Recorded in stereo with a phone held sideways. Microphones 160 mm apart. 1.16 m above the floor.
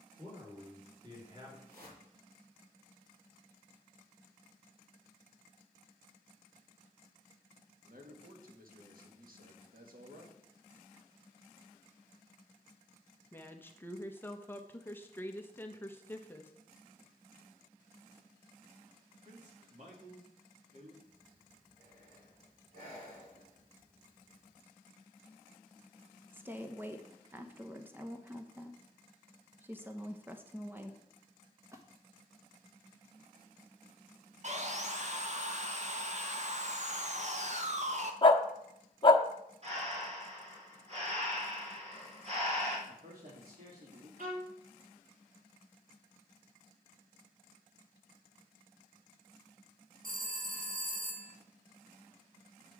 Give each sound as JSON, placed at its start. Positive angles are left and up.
{"t": 0.2, "sound": "a man speaking", "side_deg": -35, "distance_m": 3.5}
{"t": 1.7, "sound": "a whoosh", "side_deg": -85, "distance_m": 6.0}
{"t": 7.8, "sound": "a man speaking", "side_deg": -65, "distance_m": 1.9}
{"t": 13.3, "sound": "a woman speaking", "side_deg": 15, "distance_m": 0.8}
{"t": 19.2, "sound": "a man speaking", "side_deg": -50, "distance_m": 2.5}
{"t": 21.0, "sound": "breathing", "side_deg": -75, "distance_m": 4.0}
{"t": 26.3, "sound": "a woman speaking", "side_deg": -15, "distance_m": 0.8}
{"t": 31.7, "sound": "a splash", "side_deg": -20, "distance_m": 1.2}
{"t": 34.4, "sound": "sawing", "side_deg": -50, "distance_m": 1.1}
{"t": 38.2, "sound": "a dog barking", "side_deg": 35, "distance_m": 0.9}
{"t": 39.6, "sound": "breathing", "side_deg": -45, "distance_m": 3.5}
{"t": 42.9, "sound": "a man speaking", "side_deg": -80, "distance_m": 2.5}
{"t": 44.2, "sound": "a violin", "side_deg": -65, "distance_m": 3.0}
{"t": 50.0, "sound": "a phone ringing", "side_deg": -60, "distance_m": 0.8}